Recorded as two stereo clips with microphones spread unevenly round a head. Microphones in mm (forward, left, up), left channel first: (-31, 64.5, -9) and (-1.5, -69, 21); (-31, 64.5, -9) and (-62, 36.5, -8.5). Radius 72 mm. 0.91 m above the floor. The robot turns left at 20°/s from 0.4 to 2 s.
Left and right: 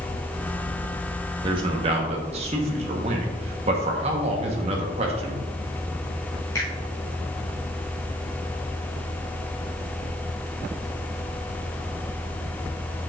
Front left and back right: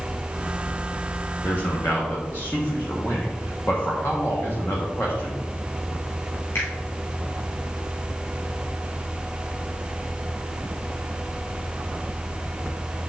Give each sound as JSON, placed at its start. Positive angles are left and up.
{"t": 1.4, "sound": "a man speaking", "azimuth_deg": -15, "distance_m": 1.1}
{"t": 6.5, "sound": "a finger snap", "azimuth_deg": 35, "distance_m": 3.0}